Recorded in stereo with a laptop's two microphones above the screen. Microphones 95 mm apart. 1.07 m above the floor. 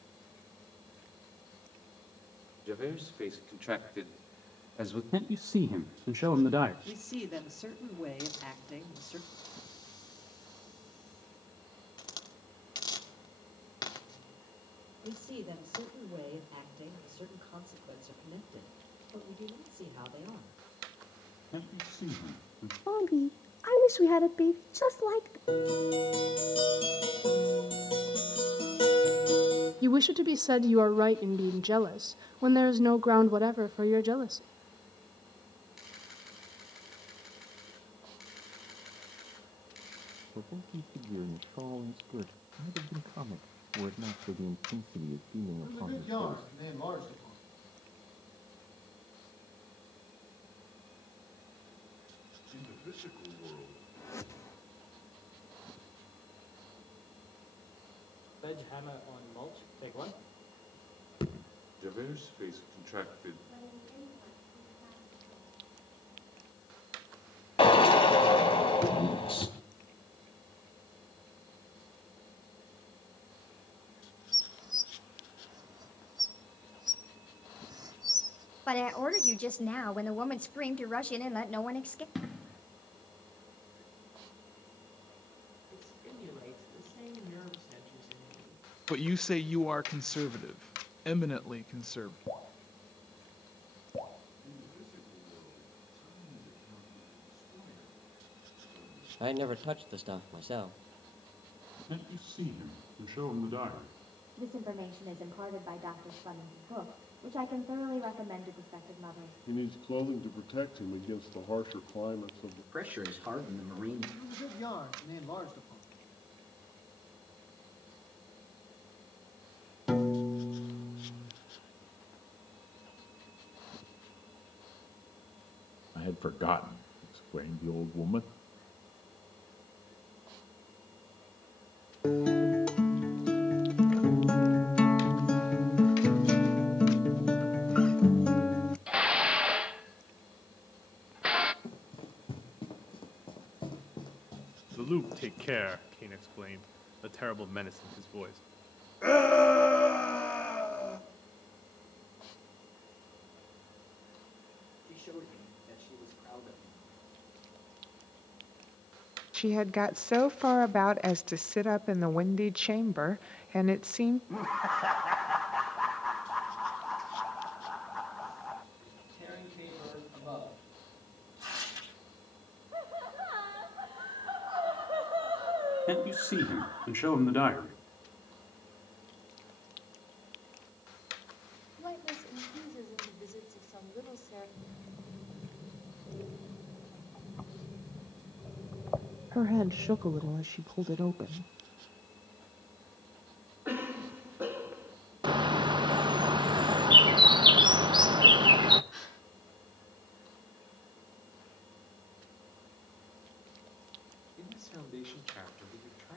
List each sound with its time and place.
2.7 s a man speaking: 15° right (ahead or behind), 3.5 m; by 5.0 s 5° left (ahead or behind), 2.0 m
5.1 s a man speaking: 35° right (ahead or behind), 0.8 m
6.8 s a man speaking: centre (ahead or behind), 1.7 m
8.2 s a hiss: 50° left (ahead or behind), 2.5 m
15.0 s a man speaking: 65° right (ahead or behind), 3.5 m
21.5 s a man speaking: 50° left (ahead or behind), 2 m
22.9 s a woman speaking: 30° left (ahead or behind), 0.6 m
25.5 s a guitar: 70° left (ahead or behind), 5 m
29.8 s a woman speaking: 45° right (ahead or behind), 0.8 m
35.8 s a camera shutter: 5° right (ahead or behind), 9.5 m
40.4 s a man speaking: 70° right (ahead or behind), 0.6 m
45.6 s a man speaking: 50° left (ahead or behind), 7 m
52.5 s a man speaking: 10° left (ahead or behind), 2.5 m
54.0 s a whoosh: 35° left (ahead or behind), 2 m
58.4 s hammering: 65° left (ahead or behind), 2 m
61.8 s a man speaking: 45° right (ahead or behind), 2.5 m
63.5 s a woman speaking: centre (ahead or behind), 9 m
67.6 s a drill: 75° left (ahead or behind), 3 m
74.3 s dishes clattering: 45° right (ahead or behind), 1.4 m
78.7 s a woman speaking: 15° left (ahead or behind), 1.0 m
82.2 s an explosion: centre (ahead or behind), 1.8 m
85.7 s a woman speaking: centre (ahead or behind), 8 m
88.9 s a man speaking: 5° left (ahead or behind), 0.8 m
92.3 s dripping: 60° left (ahead or behind), 2.5 m
94.4 s a man speaking: 5° right (ahead or behind), 10 m
99.2 s a man speaking: 75° right (ahead or behind), 1.1 m
101.9 s a man speaking: 60° right (ahead or behind), 2.5 m
104.4 s a woman speaking: 50° right (ahead or behind), 2.5 m
109.5 s a man speaking: 65° left (ahead or behind), 2.5 m
112.7 s a man speaking: 20° right (ahead or behind), 2.5 m
114.2 s a man speaking: 40° left (ahead or behind), 2 m
119.9 s a piano: 5° right (ahead or behind), 1.8 m
126.0 s a man speaking: 80° left, 0.9 m
132.0 s a guitar: 10° left (ahead or behind), 0.6 m
138.9 s dishes clattering: 10° right (ahead or behind), 0.9 m
141.6 s running footsteps: 65° left (ahead or behind), 3.5 m; by 145.8 s 30° left (ahead or behind), 4 m
144.8 s a man speaking: 10° right (ahead or behind), 0.5 m
149.0 s a shout: 10° left (ahead or behind), 3 m
154.9 s a man speaking: 15° left (ahead or behind), 4 m
159.3 s a woman speaking: 10° right (ahead or behind), 0.7 m
164.3 s laughter: centre (ahead or behind), 0.6 m
168.8 s tearing paper: 40° right (ahead or behind), 9.5 m
172.7 s laughter: 60° right (ahead or behind), 1.2 m
175.9 s a man speaking: 25° left (ahead or behind), 1.9 m
181.8 s a woman speaking: 30° left (ahead or behind), 3 m
184.6 s breathing: 10° left (ahead or behind), 1.0 m
189.3 s a woman speaking: 35° right (ahead or behind), 0.7 m
193.7 s a cough: 25° right (ahead or behind), 1.6 m
195.2 s a bird: 60° right (ahead or behind), 0.6 m
198.9 s a gasp: centre (ahead or behind), 5 m
204.4 s a man speaking: 5° right (ahead or behind), 3 m